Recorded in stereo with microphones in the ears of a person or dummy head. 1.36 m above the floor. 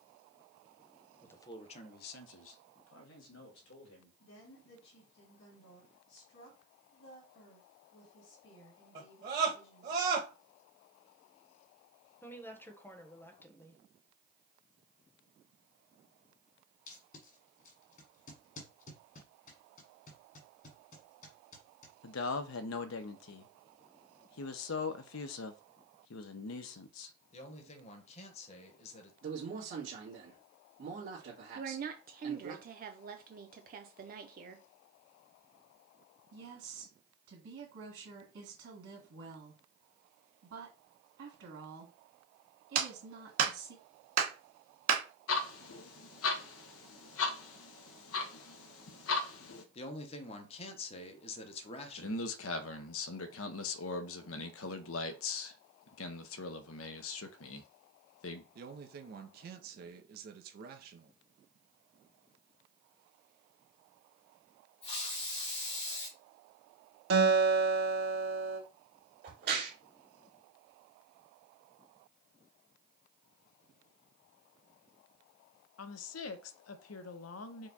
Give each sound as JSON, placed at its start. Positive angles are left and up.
{"t": 1.2, "sound": "a man speaking", "side_deg": 10, "distance_m": 1.0}
{"t": 4.2, "sound": "a woman speaking", "side_deg": 75, "distance_m": 2.0}
{"t": 8.9, "sound": "a scream", "side_deg": -40, "distance_m": 1.5}
{"t": 12.2, "sound": "a woman speaking", "side_deg": 10, "distance_m": 0.9}
{"t": 16.9, "sound": "tape being pulled", "side_deg": 50, "distance_m": 1.6}
{"t": 22.0, "sound": "a man speaking", "side_deg": 75, "distance_m": 0.5}
{"t": 27.3, "sound": "a man speaking", "side_deg": 35, "distance_m": 1.1}
{"t": 29.2, "sound": "a man speaking", "side_deg": -70, "distance_m": 1.6}
{"t": 31.6, "sound": "a woman speaking", "side_deg": -45, "distance_m": 0.7}
{"t": 36.3, "sound": "a woman speaking", "side_deg": -80, "distance_m": 2.0}
{"t": 42.8, "sound": "a clap", "side_deg": -50, "distance_m": 2.0}
{"t": 45.3, "sound": "ticking", "side_deg": 85, "distance_m": 0.6}
{"t": 49.8, "sound": "a man speaking", "side_deg": 35, "distance_m": 0.8}
{"t": 52.0, "sound": "a man speaking", "side_deg": 80, "distance_m": 0.7}
{"t": 58.5, "sound": "a man speaking", "side_deg": -50, "distance_m": 0.6}
{"t": 64.8, "sound": "a hiss", "side_deg": 35, "distance_m": 0.9}
{"t": 67.1, "sound": "a guitar", "side_deg": -75, "distance_m": 1.7}
{"t": 69.2, "sound": "a crack", "side_deg": -60, "distance_m": 2.0}
{"t": 75.8, "sound": "a woman speaking", "side_deg": 85, "distance_m": 0.5}